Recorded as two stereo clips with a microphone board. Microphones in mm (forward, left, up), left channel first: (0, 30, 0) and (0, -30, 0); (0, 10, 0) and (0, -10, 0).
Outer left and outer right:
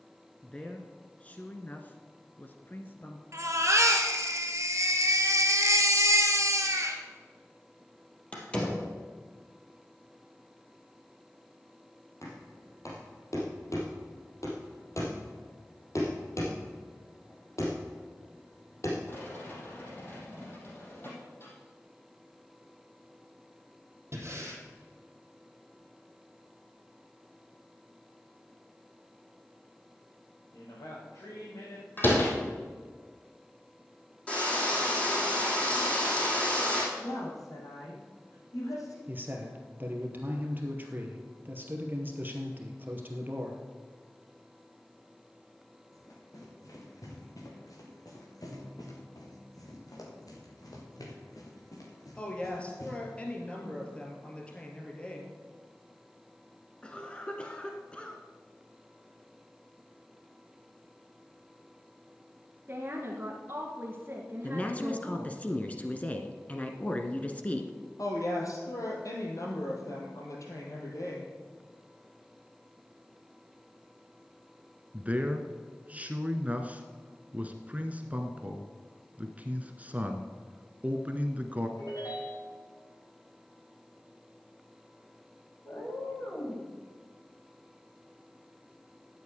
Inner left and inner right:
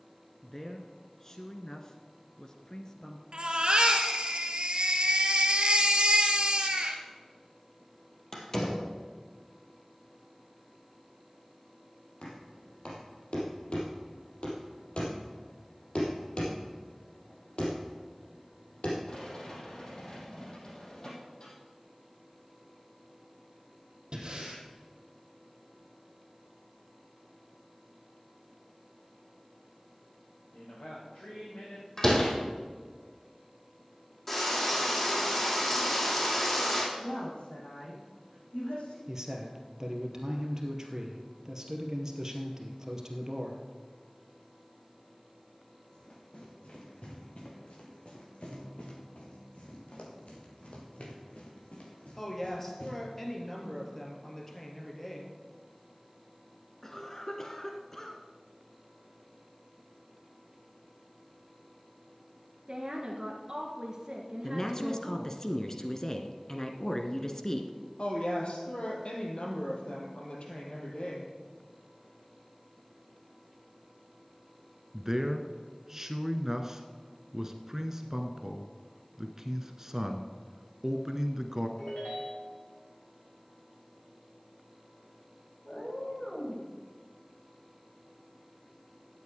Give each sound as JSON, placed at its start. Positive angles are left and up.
{"t": 0.4, "sound": "a man speaking", "side_deg": 15, "distance_m": 1.3}
{"t": 3.3, "sound": "a baby crying", "side_deg": -55, "distance_m": 1.7}
{"t": 8.3, "sound": "a door slam", "side_deg": 20, "distance_m": 2.5}
{"t": 12.2, "sound": "knocking", "side_deg": 55, "distance_m": 4.0}
{"t": 19.1, "sound": "a rattle", "side_deg": 40, "distance_m": 4.5}
{"t": 24.1, "sound": "breathing", "side_deg": -45, "distance_m": 3.0}
{"t": 30.5, "sound": "a man speaking", "side_deg": 70, "distance_m": 6.0}
{"t": 32.0, "sound": "a door slam", "side_deg": 30, "distance_m": 3.0}
{"t": 34.3, "sound": "frying", "side_deg": 20, "distance_m": 4.5}
{"t": 36.9, "sound": "a woman speaking", "side_deg": 70, "distance_m": 5.0}
{"t": 39.1, "sound": "a man speaking", "side_deg": -30, "distance_m": 2.0}
{"t": 45.9, "sound": "running footsteps", "side_deg": 65, "distance_m": 5.5}
{"t": 52.2, "sound": "a woman speaking", "side_deg": 20, "distance_m": 3.0}
{"t": 56.8, "sound": "a cough", "side_deg": 20, "distance_m": 1.3}
{"t": 62.7, "sound": "a woman speaking", "side_deg": -35, "distance_m": 1.7}
{"t": 64.4, "sound": "a woman speaking", "side_deg": 25, "distance_m": 1.1}
{"t": 68.0, "sound": "a woman speaking", "side_deg": 65, "distance_m": 3.0}
{"t": 74.9, "sound": "a man speaking", "side_deg": -25, "distance_m": 1.1}
{"t": 81.8, "sound": "a ringtone", "side_deg": 70, "distance_m": 5.5}
{"t": 85.7, "sound": "a cat meowing", "side_deg": 50, "distance_m": 7.0}